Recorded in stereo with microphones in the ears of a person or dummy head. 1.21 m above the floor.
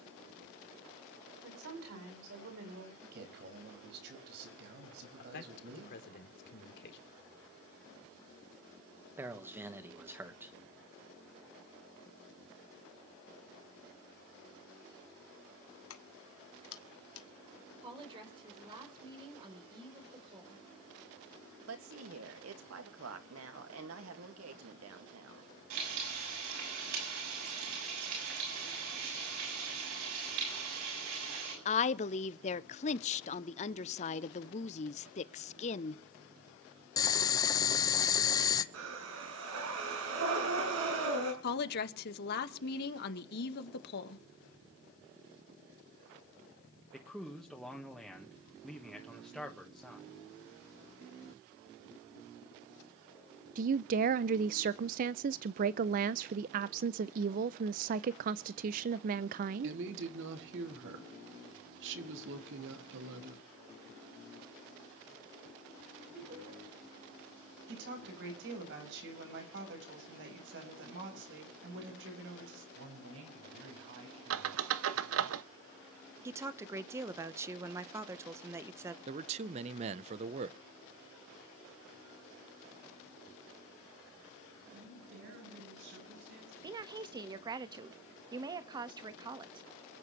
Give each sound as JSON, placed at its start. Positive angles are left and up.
{"t": 1.4, "sound": "a woman speaking", "side_deg": -70, "distance_m": 8.5}
{"t": 3.0, "sound": "a man speaking", "side_deg": -60, "distance_m": 6.0}
{"t": 5.2, "sound": "a man speaking", "side_deg": 65, "distance_m": 3.5}
{"t": 9.2, "sound": "a man speaking", "side_deg": -15, "distance_m": 1.8}
{"t": 15.9, "sound": "keys jangling", "side_deg": 75, "distance_m": 1.8}
{"t": 17.8, "sound": "a woman speaking", "side_deg": -25, "distance_m": 4.5}
{"t": 21.7, "sound": "a woman speaking", "side_deg": -70, "distance_m": 2.0}
{"t": 25.7, "sound": "frying", "side_deg": -75, "distance_m": 7.0}
{"t": 31.6, "sound": "a woman speaking", "side_deg": 35, "distance_m": 0.6}
{"t": 37.0, "sound": "boiling", "side_deg": 20, "distance_m": 1.2}
{"t": 38.7, "sound": "breathing", "side_deg": -80, "distance_m": 6.5}
{"t": 41.4, "sound": "a woman speaking", "side_deg": 55, "distance_m": 1.7}
{"t": 46.9, "sound": "a man speaking", "side_deg": 0, "distance_m": 1.4}
{"t": 53.5, "sound": "a woman speaking", "side_deg": -45, "distance_m": 0.5}
{"t": 59.6, "sound": "a woman speaking", "side_deg": -65, "distance_m": 2.5}
{"t": 66.1, "sound": "laughter", "side_deg": -85, "distance_m": 7.5}
{"t": 67.7, "sound": "a woman speaking", "side_deg": -65, "distance_m": 8.0}
{"t": 72.8, "sound": "a man speaking", "side_deg": -80, "distance_m": 8.5}
{"t": 74.3, "sound": "a squeak", "side_deg": -80, "distance_m": 0.9}
{"t": 76.2, "sound": "a woman speaking", "side_deg": -15, "distance_m": 1.1}
{"t": 79.1, "sound": "a man speaking", "side_deg": -35, "distance_m": 0.8}
{"t": 84.7, "sound": "a woman speaking", "side_deg": -65, "distance_m": 9.0}
{"t": 86.6, "sound": "a woman speaking", "side_deg": -25, "distance_m": 1.4}